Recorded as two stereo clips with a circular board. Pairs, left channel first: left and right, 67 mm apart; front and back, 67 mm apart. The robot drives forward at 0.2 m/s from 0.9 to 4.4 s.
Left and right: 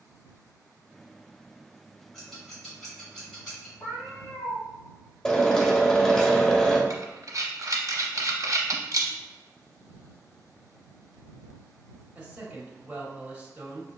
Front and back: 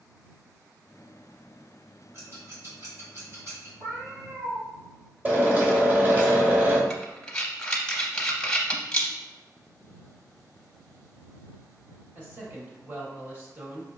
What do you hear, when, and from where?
2.1 s scissors: 170° left, 1.7 m; by 3.7 s 175° left, 1.9 m
3.8 s a cat meowing: 150° left, 2.0 m; by 4.6 s 155° left, 2 m
5.2 s a drill: 160° left, 0.8 m
6.9 s breathing: 75° right, 0.7 m
12.2 s a man speaking: 145° right, 1.1 m